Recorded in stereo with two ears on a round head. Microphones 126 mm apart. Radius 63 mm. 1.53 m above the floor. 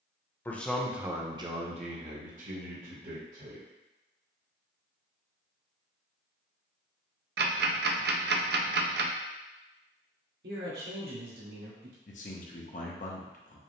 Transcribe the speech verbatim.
For some time John Dean had continued to dictate. Your uh, change in his demeanor, it, it seems to be quite abundant, though.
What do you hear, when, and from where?
0.5 s a man speaking: 15° left (ahead or behind), 0.7 m; by 3.6 s 75° right (ahead or behind), 1.7 m
7.4 s ticking: 80° right, 0.5 m
10.4 s a man speaking: 80° right, 1.4 m
12.1 s a man speaking: 60° left (ahead or behind), 0.9 m